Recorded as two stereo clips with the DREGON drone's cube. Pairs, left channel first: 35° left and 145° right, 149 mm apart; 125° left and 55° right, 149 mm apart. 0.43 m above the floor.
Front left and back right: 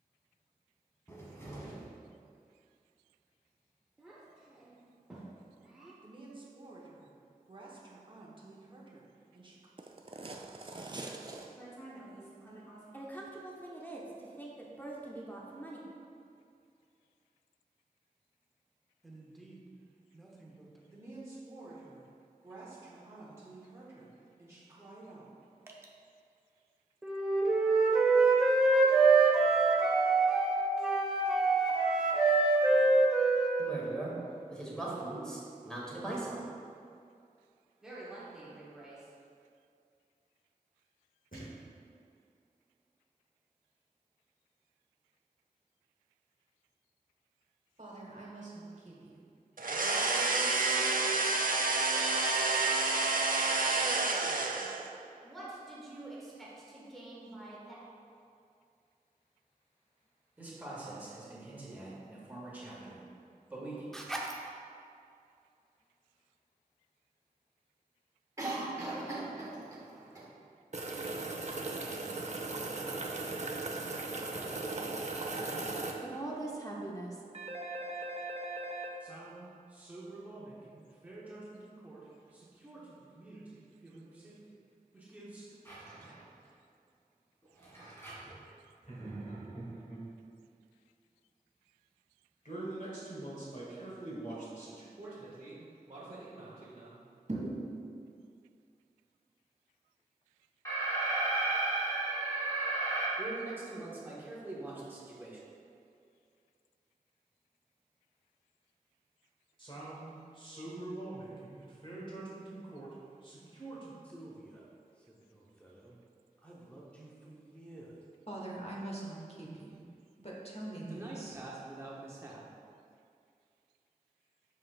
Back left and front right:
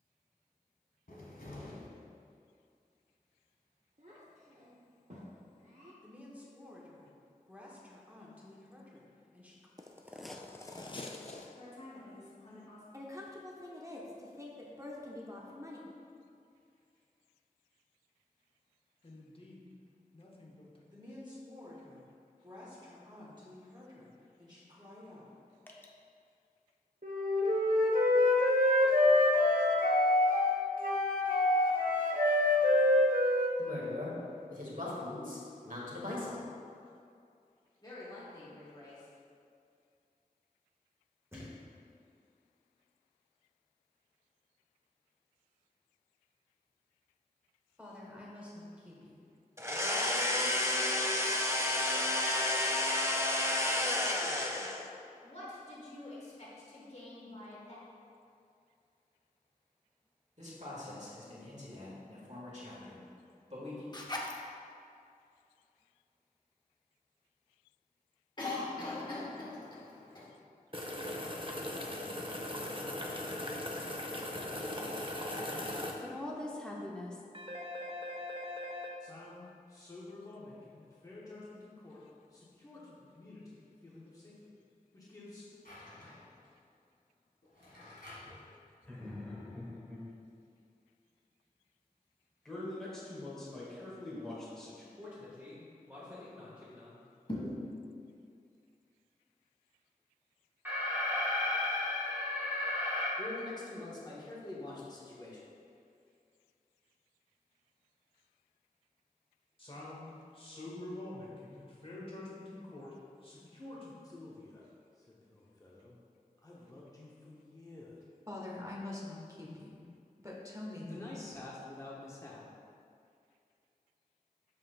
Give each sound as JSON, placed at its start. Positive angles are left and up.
{"t": 1.1, "sound": "a cupboard door", "azimuth_deg": 105, "distance_m": 1.1}
{"t": 4.0, "sound": "a child speaking", "azimuth_deg": -65, "distance_m": 0.8}
{"t": 6.0, "sound": "a woman speaking", "azimuth_deg": -130, "distance_m": 1.0}
{"t": 9.8, "sound": "footsteps", "azimuth_deg": -110, "distance_m": 0.6}
{"t": 11.6, "sound": "a woman speaking", "azimuth_deg": 105, "distance_m": 1.9}
{"t": 12.9, "sound": "a woman speaking", "azimuth_deg": -25, "distance_m": 0.7}
{"t": 19.0, "sound": "a man speaking", "azimuth_deg": 125, "distance_m": 0.9}
{"t": 20.9, "sound": "a woman speaking", "azimuth_deg": -90, "distance_m": 1.1}
{"t": 25.7, "sound": "dripping", "azimuth_deg": 175, "distance_m": 0.6}
{"t": 27.0, "sound": "a flute", "azimuth_deg": -60, "distance_m": 0.9}
{"t": 33.6, "sound": "a woman speaking", "azimuth_deg": -50, "distance_m": 1.5}
{"t": 37.8, "sound": "a woman speaking", "azimuth_deg": 135, "distance_m": 1.3}
{"t": 41.3, "sound": "a thud", "azimuth_deg": 20, "distance_m": 2.5}
{"t": 47.8, "sound": "a woman speaking", "azimuth_deg": -135, "distance_m": 1.5}
{"t": 49.6, "sound": "a blender", "azimuth_deg": -125, "distance_m": 0.5}
{"t": 55.2, "sound": "a woman speaking", "azimuth_deg": 120, "distance_m": 1.6}
{"t": 60.4, "sound": "a man speaking", "azimuth_deg": -70, "distance_m": 1.8}
{"t": 63.9, "sound": "a zipper", "azimuth_deg": 120, "distance_m": 0.6}
{"t": 68.4, "sound": "a cough", "azimuth_deg": 160, "distance_m": 1.7}
{"t": 70.7, "sound": "boiling", "azimuth_deg": -110, "distance_m": 0.6}
{"t": 76.0, "sound": "a woman speaking", "azimuth_deg": 50, "distance_m": 0.8}
{"t": 77.3, "sound": "a phone ringing", "azimuth_deg": -105, "distance_m": 0.6}
{"t": 79.0, "sound": "a man speaking", "azimuth_deg": 150, "distance_m": 1.1}
{"t": 85.7, "sound": "a drawer", "azimuth_deg": 105, "distance_m": 2.0}
{"t": 88.8, "sound": "laughter", "azimuth_deg": 45, "distance_m": 2.0}
{"t": 92.5, "sound": "a man speaking", "azimuth_deg": 40, "distance_m": 2.0}
{"t": 95.0, "sound": "a man speaking", "azimuth_deg": -120, "distance_m": 1.1}
{"t": 97.3, "sound": "a thud", "azimuth_deg": 180, "distance_m": 1.7}
{"t": 100.7, "sound": "an alarm", "azimuth_deg": 5, "distance_m": 2.0}
{"t": 103.2, "sound": "a man speaking", "azimuth_deg": 150, "distance_m": 1.3}
{"t": 109.6, "sound": "a man speaking", "azimuth_deg": 80, "distance_m": 1.4}
{"t": 114.0, "sound": "a man speaking", "azimuth_deg": 105, "distance_m": 0.8}
{"t": 118.3, "sound": "a woman speaking", "azimuth_deg": 10, "distance_m": 1.0}
{"t": 120.8, "sound": "a man speaking", "azimuth_deg": 165, "distance_m": 1.0}